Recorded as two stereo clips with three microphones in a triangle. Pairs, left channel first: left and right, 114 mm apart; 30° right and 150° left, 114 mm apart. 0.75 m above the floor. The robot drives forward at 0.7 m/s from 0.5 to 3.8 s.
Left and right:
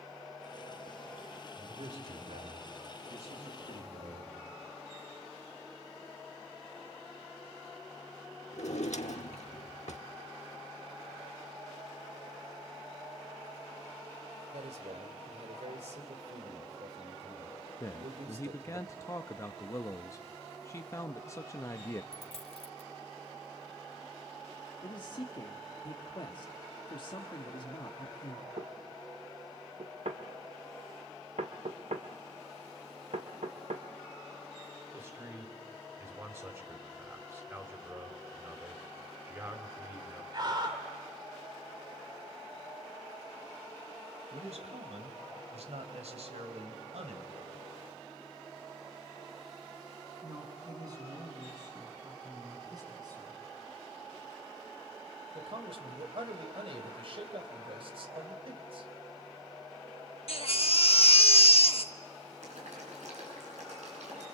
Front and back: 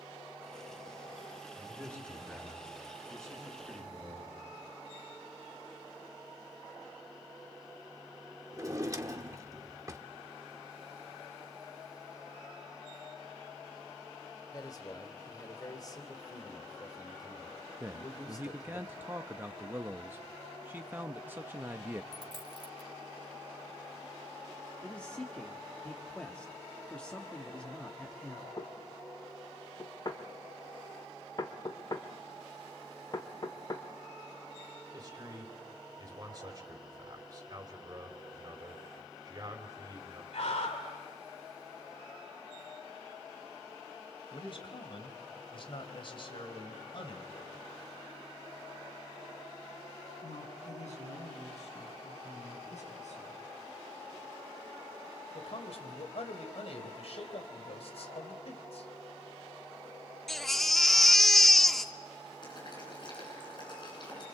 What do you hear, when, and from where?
1.6 s a man speaking: 110° right, 9.5 m; by 4.3 s 120° right, 10 m
8.5 s a drawer: 90° left, 1.2 m
14.5 s a man speaking: 85° right, 2.5 m
17.8 s a man speaking: 105° left, 0.7 m
22.1 s a dropped coin: 105° left, 2 m
24.8 s a man speaking: 50° left, 1.3 m
28.6 s knocking: 85° right, 1.8 m
34.9 s a man speaking: 155° right, 4 m
40.3 s a scream: 40° right, 2.5 m
44.3 s a man speaking: 70° right, 3.5 m
50.2 s a man speaking: 35° right, 8.5 m
55.4 s a man speaking: 55° right, 3 m
60.3 s a baby crying: 60° left, 0.9 m
62.4 s boiling: 80° right, 9 m